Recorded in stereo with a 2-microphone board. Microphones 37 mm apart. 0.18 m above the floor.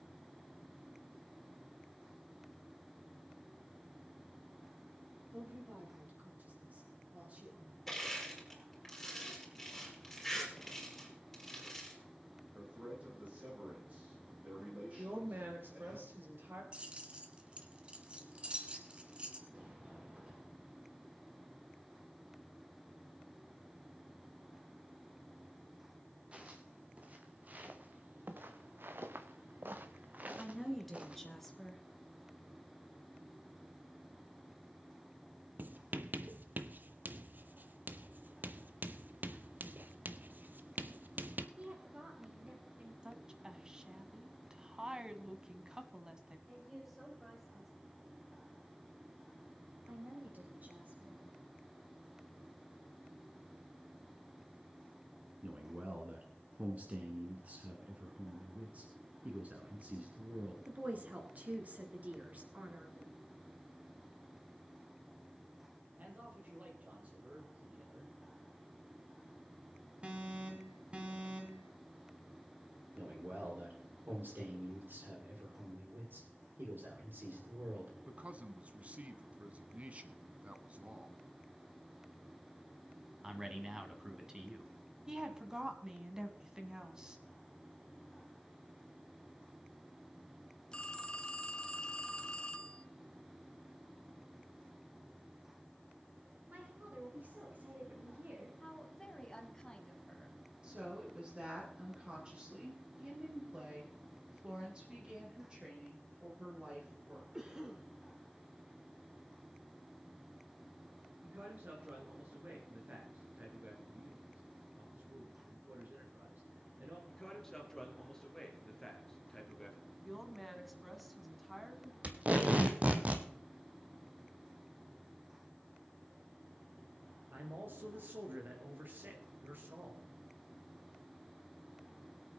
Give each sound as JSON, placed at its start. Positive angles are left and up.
{"t": 5.3, "sound": "a woman speaking", "side_deg": -55, "distance_m": 4.5}
{"t": 7.9, "sound": "crushing", "side_deg": 5, "distance_m": 5.0}
{"t": 12.6, "sound": "a man speaking", "side_deg": -40, "distance_m": 10.0}
{"t": 15.0, "sound": "a woman speaking", "side_deg": -70, "distance_m": 3.5}
{"t": 16.7, "sound": "keys jangling", "side_deg": -30, "distance_m": 1.6}
{"t": 19.5, "sound": "a sliding door", "side_deg": -35, "distance_m": 7.0}
{"t": 26.3, "sound": "footsteps", "side_deg": -35, "distance_m": 3.0}
{"t": 30.4, "sound": "a woman speaking", "side_deg": 5, "distance_m": 2.0}
{"t": 35.6, "sound": "writing", "side_deg": -60, "distance_m": 0.7}
{"t": 41.6, "sound": "a woman speaking", "side_deg": -35, "distance_m": 3.5}
{"t": 43.0, "sound": "a woman speaking", "side_deg": -20, "distance_m": 1.1}
{"t": 46.5, "sound": "a woman speaking", "side_deg": -5, "distance_m": 7.5}
{"t": 49.9, "sound": "a woman speaking", "side_deg": -55, "distance_m": 5.0}
{"t": 55.4, "sound": "a man speaking", "side_deg": -45, "distance_m": 2.0}
{"t": 60.6, "sound": "a woman speaking", "side_deg": -45, "distance_m": 2.5}
{"t": 66.0, "sound": "a man speaking", "side_deg": -45, "distance_m": 6.0}
{"t": 70.0, "sound": "an alarm", "side_deg": -30, "distance_m": 2.0}
{"t": 73.0, "sound": "a man speaking", "side_deg": -70, "distance_m": 7.0}
{"t": 78.1, "sound": "a man speaking", "side_deg": -40, "distance_m": 1.2}
{"t": 83.2, "sound": "a man speaking", "side_deg": -15, "distance_m": 1.7}
{"t": 85.1, "sound": "a woman speaking", "side_deg": -20, "distance_m": 1.7}
{"t": 90.7, "sound": "a phone ringing", "side_deg": 20, "distance_m": 1.3}
{"t": 96.5, "sound": "a woman speaking", "side_deg": -50, "distance_m": 4.0}
{"t": 98.6, "sound": "a woman speaking", "side_deg": 15, "distance_m": 1.4}
{"t": 100.6, "sound": "a woman speaking", "side_deg": -30, "distance_m": 7.0}
{"t": 107.3, "sound": "a cough", "side_deg": -15, "distance_m": 3.0}
{"t": 111.2, "sound": "a man speaking", "side_deg": -60, "distance_m": 2.5}
{"t": 117.1, "sound": "a man speaking", "side_deg": 15, "distance_m": 2.5}
{"t": 120.0, "sound": "a woman speaking", "side_deg": 0, "distance_m": 1.6}
{"t": 122.0, "sound": "tape being pulled", "side_deg": -45, "distance_m": 1.5}
{"t": 127.3, "sound": "a man speaking", "side_deg": -65, "distance_m": 3.5}